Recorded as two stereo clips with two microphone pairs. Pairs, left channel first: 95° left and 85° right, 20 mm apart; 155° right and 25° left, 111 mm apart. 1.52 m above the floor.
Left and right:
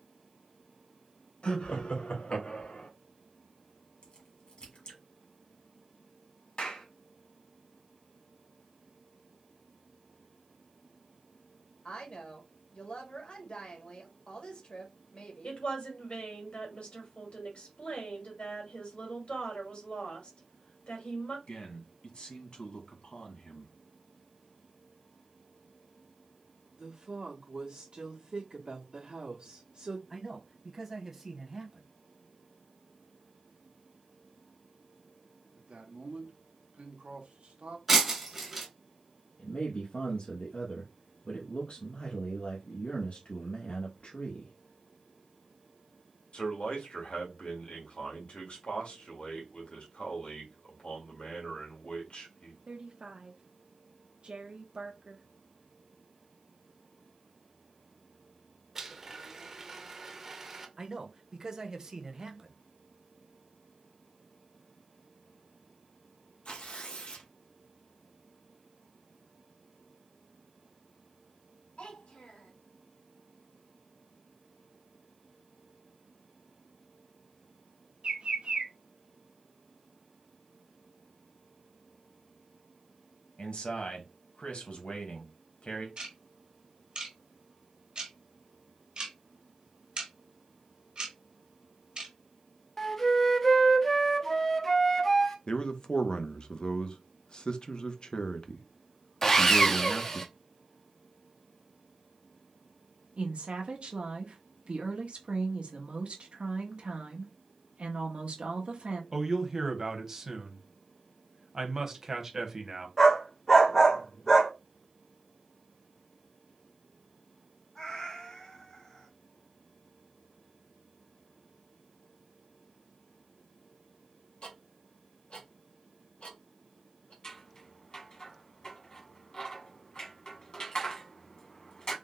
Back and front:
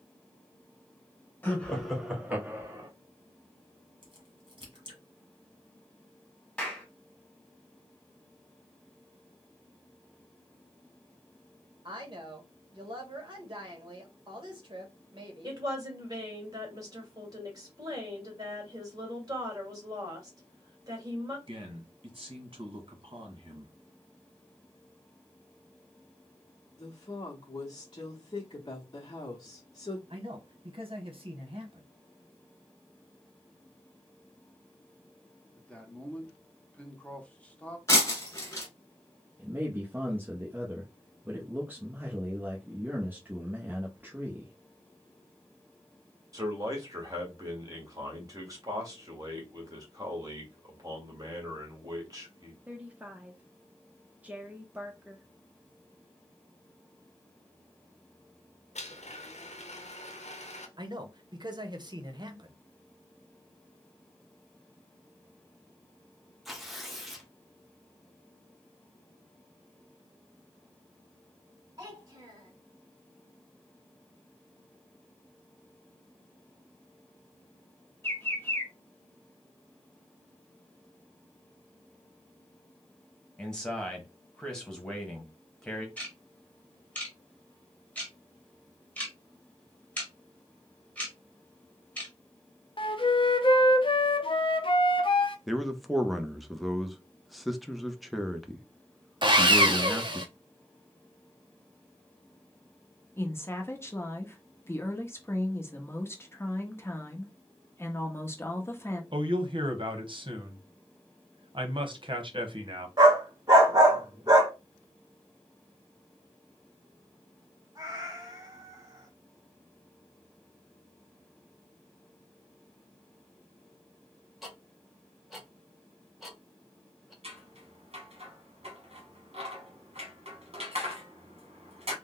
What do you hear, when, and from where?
1.4 s laughter: 130° left, 1.3 m; by 2.9 s 80° left, 1.4 m
4.0 s a crack: 65° left, 1.8 m
6.6 s a clap: 125° left, 1.6 m
11.8 s a woman speaking: 65° left, 1.4 m
15.4 s a woman speaking: 80° left, 2 m
21.5 s a man speaking: 65° left, 1.7 m
26.8 s a woman speaking: 110° right, 1.0 m
30.1 s a man speaking: 15° right, 0.9 m
35.5 s a man speaking: 80° right, 1.0 m
37.9 s breaking glass: 165° right, 1.5 m
39.4 s a man speaking: 95° left, 0.8 m
46.3 s a man speaking: 80° left, 1.8 m
52.7 s a woman speaking: 50° right, 0.7 m
58.8 s a blender: 155° right, 0.7 m
60.8 s a man speaking: 25° right, 0.8 m
66.5 s tearing paper: 110° left, 1.2 m
71.8 s a child speaking: 75° left, 2 m
78.0 s a bird: 90° right, 1.0 m
83.4 s a man speaking: 120° left, 1.6 m
86.0 s ticking: 85° right, 1.6 m
92.8 s a flute: 170° left, 0.5 m
95.5 s a man speaking: 110° left, 0.7 m
99.2 s sawing: 45° left, 0.6 m
103.2 s a woman speaking: 90° right, 0.9 m
109.1 s a man speaking: 15° right, 0.9 m
113.0 s a dog barking: 45° left, 1.3 m
117.8 s a cat meowing: 50° left, 1.7 m
124.4 s ticking: 110° left, 1.5 m
127.2 s scissors: 50° left, 1.3 m